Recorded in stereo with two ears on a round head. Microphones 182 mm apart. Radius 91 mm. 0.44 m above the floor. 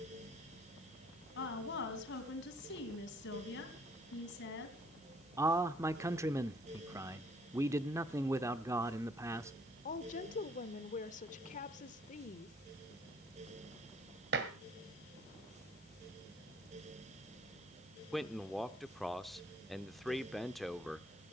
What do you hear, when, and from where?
1.4 s a woman speaking: 60° left (ahead or behind), 3.5 m
5.4 s a man speaking: 15° right (ahead or behind), 0.7 m
9.8 s a woman speaking: 40° left (ahead or behind), 1.2 m
14.3 s dishes clattering: 55° right (ahead or behind), 1.7 m
18.1 s a man speaking: centre (ahead or behind), 0.7 m